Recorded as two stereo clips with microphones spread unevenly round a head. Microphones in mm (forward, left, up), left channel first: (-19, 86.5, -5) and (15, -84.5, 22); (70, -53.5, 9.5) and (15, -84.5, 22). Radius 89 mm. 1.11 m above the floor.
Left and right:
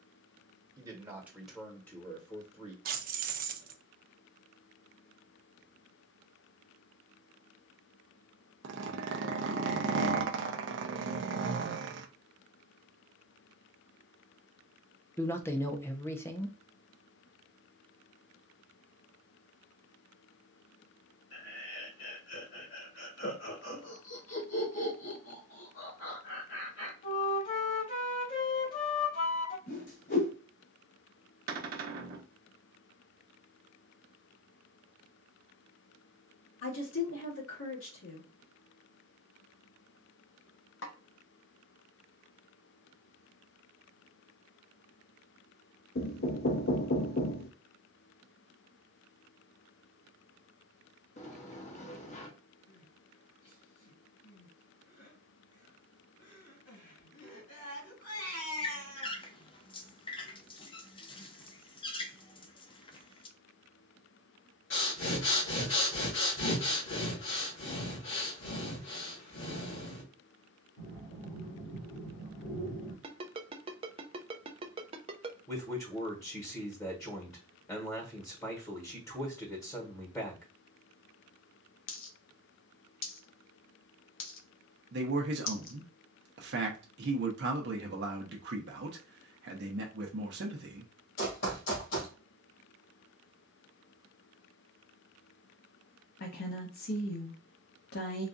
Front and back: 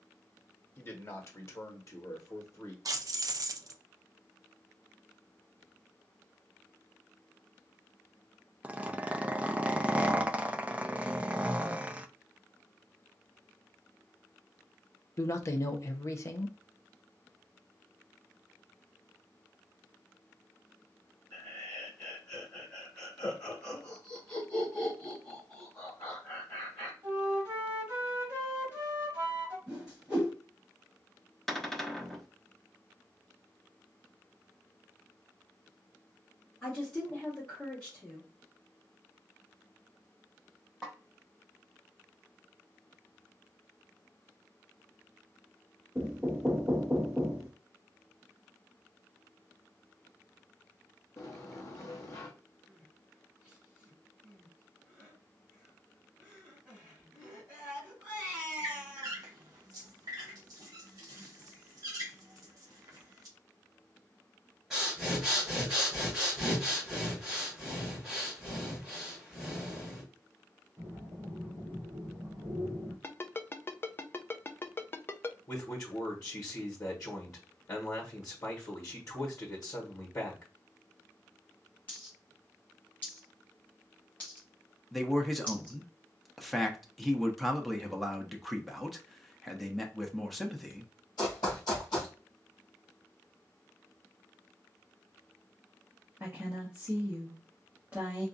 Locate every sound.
0.8 s a man speaking: 5° right, 1.4 m; by 2.8 s 55° left, 1.4 m
2.9 s keys jangling: 120° right, 0.5 m
8.6 s a zipper: 75° right, 0.5 m
15.2 s a man speaking: 35° left, 0.5 m
21.3 s laughter: 85° left, 2.5 m
27.0 s a flute: 135° left, 1.9 m
29.7 s a whoosh: 125° left, 2 m
31.5 s a cupboard door: 45° right, 0.9 m
36.6 s a woman speaking: 110° left, 2 m
40.8 s a snare drum: 120° left, 0.7 m
46.0 s knocking: 140° left, 0.5 m
51.2 s a sliding door: 60° left, 0.8 m
52.7 s crying: 125° left, 2.5 m
58.6 s a squeak: 170° left, 0.5 m
64.7 s breathing: 125° left, 2.0 m
70.8 s breathing: 130° left, 1.8 m
73.0 s a ringtone: 30° right, 0.5 m
75.5 s a man speaking: 35° left, 1.3 m
81.9 s a dropped coin: 115° left, 0.8 m
84.9 s a man speaking: 55° right, 0.7 m
91.2 s running footsteps: 80° left, 2 m
96.2 s a woman speaking: 135° left, 0.7 m